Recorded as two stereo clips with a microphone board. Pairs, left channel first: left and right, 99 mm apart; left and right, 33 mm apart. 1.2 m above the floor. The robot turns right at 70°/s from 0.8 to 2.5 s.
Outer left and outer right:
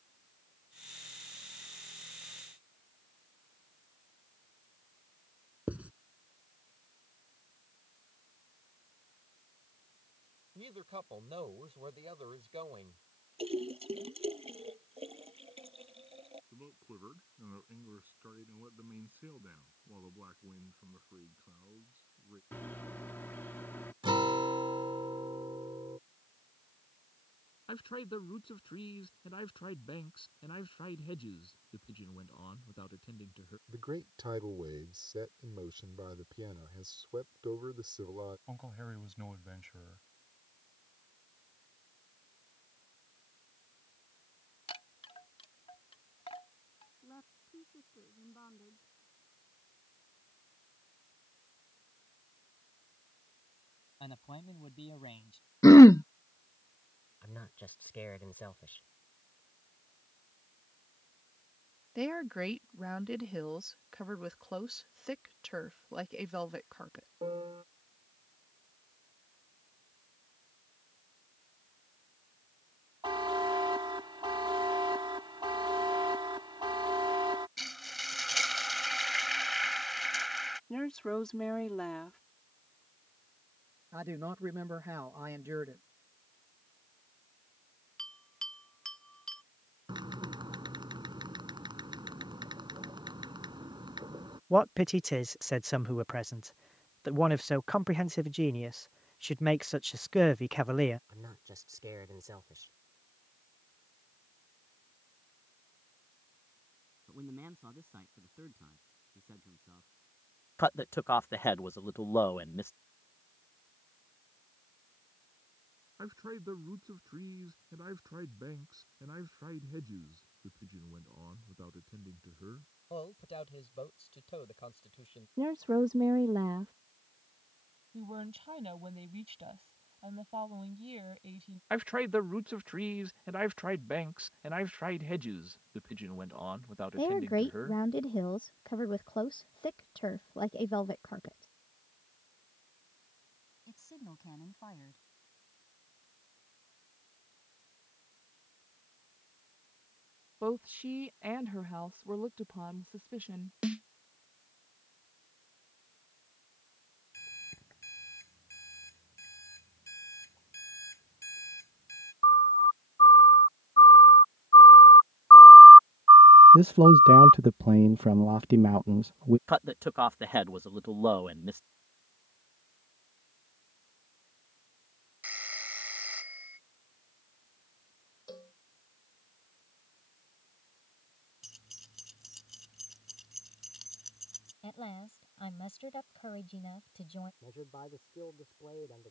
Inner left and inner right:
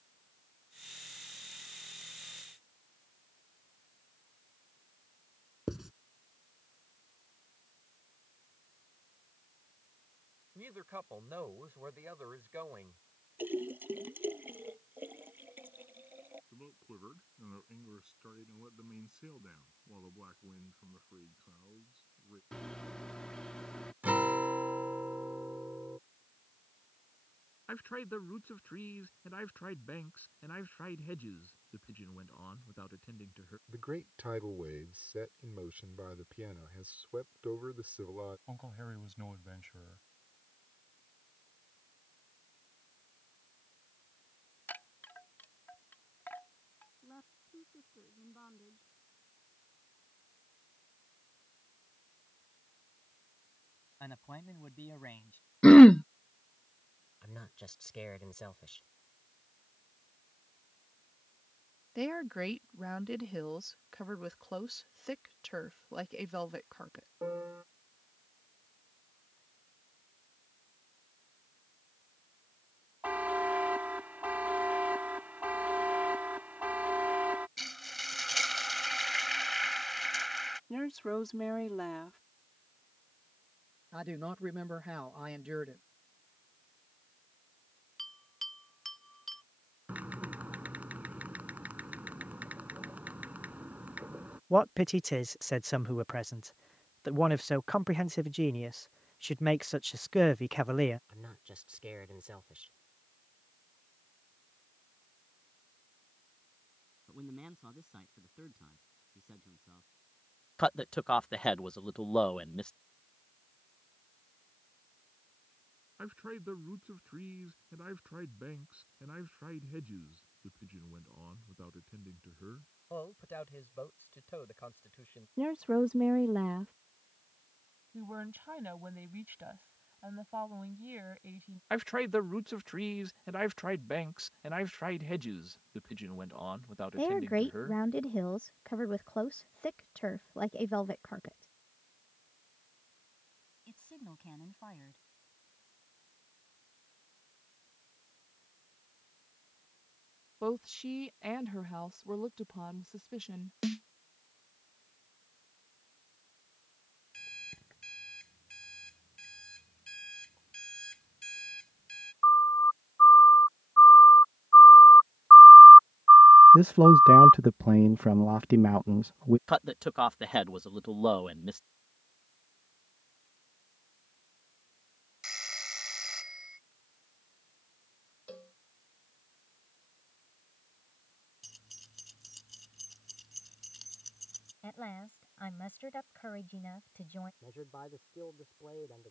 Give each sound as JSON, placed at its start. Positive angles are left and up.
{"t": 5.7, "sound": "writing", "side_deg": -15}
{"t": 10.6, "sound": "a woman speaking", "side_deg": -90}
{"t": 13.4, "sound": "a splash", "side_deg": -80}
{"t": 16.5, "sound": "a man speaking", "side_deg": -20}
{"t": 22.5, "sound": "a microwave", "side_deg": 20}
{"t": 24.0, "sound": "a guitar", "side_deg": -60}
{"t": 27.7, "sound": "a man speaking", "side_deg": 60}
{"t": 33.7, "sound": "a man speaking", "side_deg": -50}
{"t": 38.5, "sound": "a man speaking", "side_deg": -5}
{"t": 44.7, "sound": "a chime", "side_deg": 80}
{"t": 47.0, "sound": "a woman speaking", "side_deg": 30}
{"t": 54.0, "sound": "a man speaking", "side_deg": 70}
{"t": 55.6, "sound": "throat clearing", "side_deg": 35}
{"t": 57.2, "sound": "a man speaking", "side_deg": 15}
{"t": 62.0, "sound": "a woman speaking", "side_deg": -5}
{"t": 67.2, "sound": "a piano", "side_deg": -90}
{"t": 73.0, "sound": "a buzzer", "side_deg": -55}
{"t": 77.6, "sound": "frying", "side_deg": 0}
{"t": 80.7, "sound": "a woman speaking", "side_deg": 5}
{"t": 83.9, "sound": "a man speaking", "side_deg": -30}
{"t": 88.0, "sound": "a bell", "side_deg": 5}
{"t": 89.9, "sound": "typing on a keyboard", "side_deg": -50}
{"t": 94.5, "sound": "a man speaking", "side_deg": 0}
{"t": 101.1, "sound": "a man speaking", "side_deg": -35}
{"t": 107.1, "sound": "a man speaking", "side_deg": -20}
{"t": 110.6, "sound": "a man speaking", "side_deg": 25}
{"t": 116.0, "sound": "a man speaking", "side_deg": -40}
{"t": 122.9, "sound": "a man speaking", "side_deg": 85}
{"t": 125.4, "sound": "a woman speaking", "side_deg": -45}
{"t": 127.9, "sound": "a woman speaking", "side_deg": -85}
{"t": 131.7, "sound": "a man speaking", "side_deg": -15}
{"t": 137.0, "sound": "a woman speaking", "side_deg": 55}
{"t": 143.7, "sound": "a woman speaking", "side_deg": 35}
{"t": 150.4, "sound": "a woman speaking", "side_deg": -20}
{"t": 153.6, "sound": "a snare drum", "side_deg": -10}
{"t": 157.1, "sound": "an alarm clock", "side_deg": 30}
{"t": 162.2, "sound": "a siren", "side_deg": 80}
{"t": 166.5, "sound": "a man speaking", "side_deg": -75}
{"t": 169.5, "sound": "a man speaking", "side_deg": -20}
{"t": 175.2, "sound": "a phone ringing", "side_deg": -15}
{"t": 178.3, "sound": "a cowbell", "side_deg": 45}
{"t": 181.4, "sound": "keys jangling", "side_deg": -5}
{"t": 184.6, "sound": "a woman speaking", "side_deg": 75}
{"t": 187.4, "sound": "a man speaking", "side_deg": 65}